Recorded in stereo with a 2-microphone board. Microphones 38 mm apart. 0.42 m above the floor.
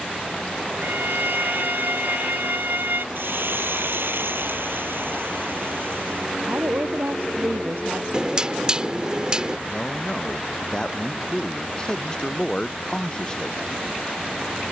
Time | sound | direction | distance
0.8 | a violin | 75° right (ahead or behind) | ?
3.1 | a hiss | 80° right | ?
6.5 | a woman speaking | 75° right (ahead or behind) | ?
8.1 | knocking | 25° right (ahead or behind) | ?
9.7 | a man speaking | 20° left (ahead or behind) | ?